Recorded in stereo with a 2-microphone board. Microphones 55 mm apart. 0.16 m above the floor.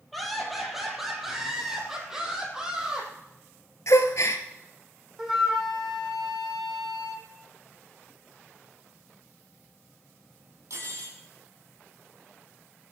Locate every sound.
0.1 s laughter: centre (ahead or behind), 3.5 m; by 3.1 s 15° right (ahead or behind), 5 m
3.9 s a gasp: 70° left (ahead or behind), 1.2 m
5.2 s a flute: 10° right (ahead or behind), 2.5 m
10.7 s cutlery clinking: 65° right (ahead or behind), 4 m